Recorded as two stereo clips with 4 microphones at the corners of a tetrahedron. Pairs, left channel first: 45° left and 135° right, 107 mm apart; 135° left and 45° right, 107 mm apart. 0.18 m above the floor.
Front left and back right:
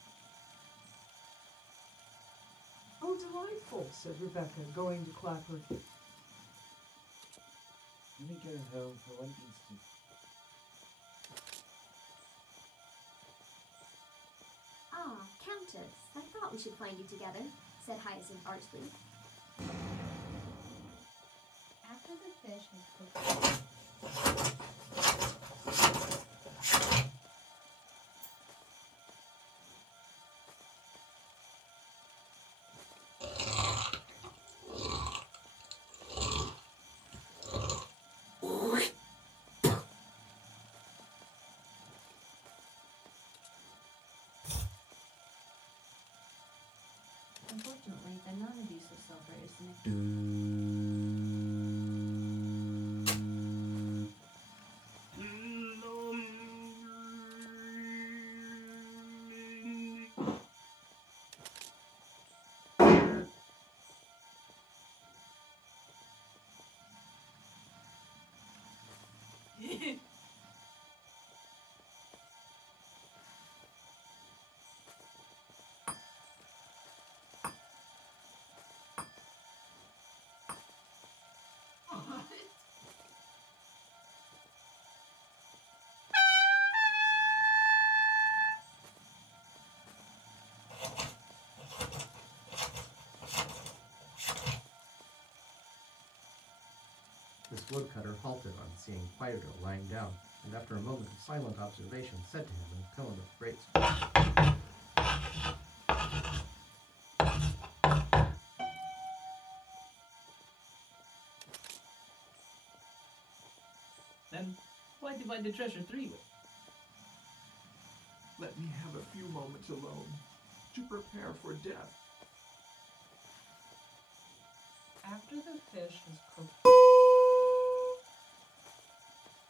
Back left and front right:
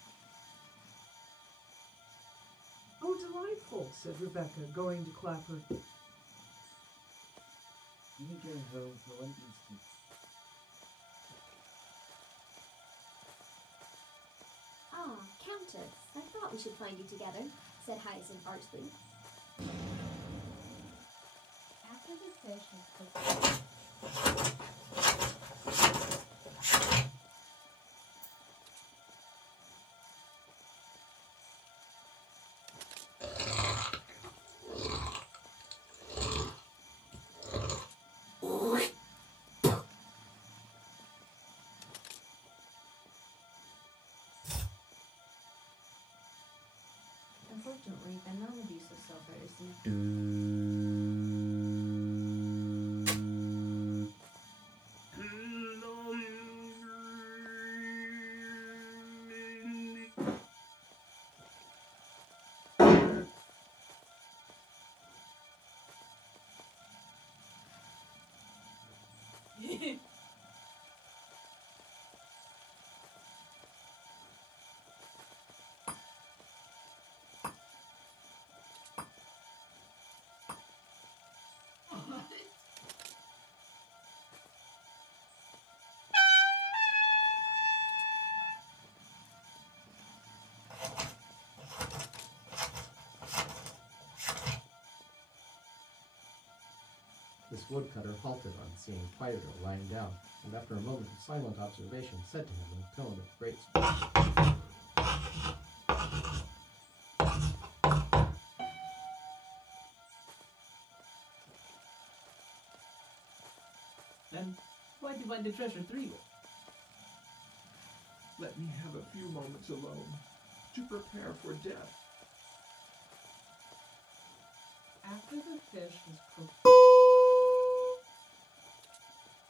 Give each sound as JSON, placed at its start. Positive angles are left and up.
{"t": 3.0, "sound": "a woman speaking", "azimuth_deg": 20, "distance_m": 1.3}
{"t": 5.7, "sound": "a zipper", "azimuth_deg": 80, "distance_m": 1.8}
{"t": 8.2, "sound": "a man speaking", "azimuth_deg": -35, "distance_m": 1.1}
{"t": 14.9, "sound": "a woman speaking", "azimuth_deg": 105, "distance_m": 1.8}
{"t": 19.6, "sound": "an explosion", "azimuth_deg": -75, "distance_m": 0.6}
{"t": 21.8, "sound": "a woman speaking", "azimuth_deg": 140, "distance_m": 1.3}
{"t": 23.1, "sound": "scissors", "azimuth_deg": 100, "distance_m": 1.4}
{"t": 28.2, "sound": "a dropped coin", "azimuth_deg": 170, "distance_m": 0.8}
{"t": 33.2, "sound": "chewing", "azimuth_deg": -155, "distance_m": 0.6}
{"t": 38.4, "sound": "throat clearing", "azimuth_deg": 100, "distance_m": 1.9}
{"t": 44.4, "sound": "chopping", "azimuth_deg": -135, "distance_m": 0.9}
{"t": 47.5, "sound": "a woman speaking", "azimuth_deg": 65, "distance_m": 1.6}
{"t": 49.8, "sound": "singing", "azimuth_deg": 15, "distance_m": 0.7}
{"t": 53.1, "sound": "crumpling", "azimuth_deg": 25, "distance_m": 1.2}
{"t": 55.1, "sound": "singing", "azimuth_deg": -160, "distance_m": 0.7}
{"t": 60.2, "sound": "a thud", "azimuth_deg": 65, "distance_m": 0.7}
{"t": 62.8, "sound": "hammering", "azimuth_deg": 95, "distance_m": 1.2}
{"t": 69.5, "sound": "a giggle", "azimuth_deg": 115, "distance_m": 2.0}
{"t": 75.9, "sound": "a chime", "azimuth_deg": 140, "distance_m": 1.6}
{"t": 81.9, "sound": "laughter", "azimuth_deg": 105, "distance_m": 2.0}
{"t": 86.1, "sound": "a trumpet", "azimuth_deg": 155, "distance_m": 0.9}
{"t": 90.7, "sound": "scissors", "azimuth_deg": 30, "distance_m": 1.1}
{"t": 97.5, "sound": "a man speaking", "azimuth_deg": 115, "distance_m": 2.5}
{"t": 103.8, "sound": "writing", "azimuth_deg": -25, "distance_m": 0.5}
{"t": 108.6, "sound": "a piano", "azimuth_deg": 125, "distance_m": 0.9}
{"t": 114.3, "sound": "a man speaking", "azimuth_deg": 140, "distance_m": 1.7}
{"t": 118.4, "sound": "a man speaking", "azimuth_deg": 160, "distance_m": 2.5}
{"t": 125.0, "sound": "a woman speaking", "azimuth_deg": 130, "distance_m": 1.7}
{"t": 126.7, "sound": "a guitar", "azimuth_deg": 140, "distance_m": 0.7}